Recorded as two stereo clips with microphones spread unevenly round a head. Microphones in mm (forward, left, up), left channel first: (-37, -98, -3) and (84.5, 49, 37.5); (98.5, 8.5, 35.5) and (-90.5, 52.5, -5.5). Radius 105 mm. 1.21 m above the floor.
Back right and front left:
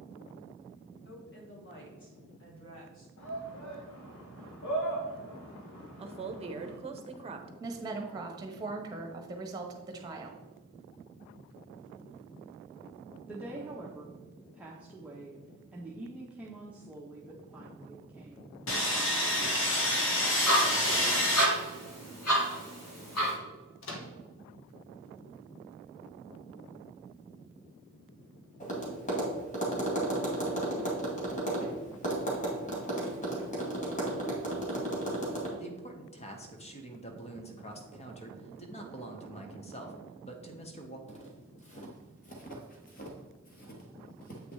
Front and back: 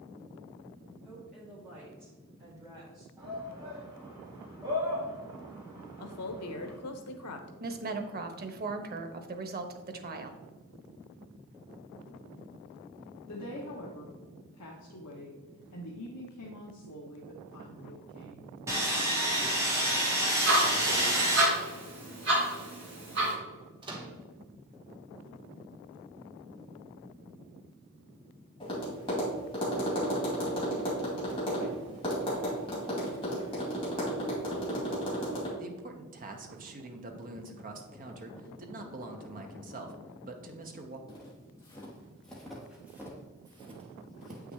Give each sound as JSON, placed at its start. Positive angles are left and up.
{"t": 1.1, "sound": "a woman speaking", "azimuth_deg": -105, "distance_m": 2.5}
{"t": 3.2, "sound": "a shout", "azimuth_deg": -120, "distance_m": 1.4}
{"t": 6.0, "sound": "a woman speaking", "azimuth_deg": -10, "distance_m": 1.1}
{"t": 7.6, "sound": "a woman speaking", "azimuth_deg": 125, "distance_m": 1.0}
{"t": 13.3, "sound": "a woman speaking", "azimuth_deg": -35, "distance_m": 1.1}
{"t": 18.7, "sound": "sawing", "azimuth_deg": -115, "distance_m": 1.5}
{"t": 20.5, "sound": "ticking", "azimuth_deg": -150, "distance_m": 3.0}
{"t": 23.8, "sound": "a microwave", "azimuth_deg": -130, "distance_m": 1.1}
{"t": 28.6, "sound": "tapping", "azimuth_deg": -75, "distance_m": 2.0}
{"t": 35.6, "sound": "a man speaking", "azimuth_deg": -170, "distance_m": 1.1}
{"t": 41.1, "sound": "footsteps", "azimuth_deg": -70, "distance_m": 2.0}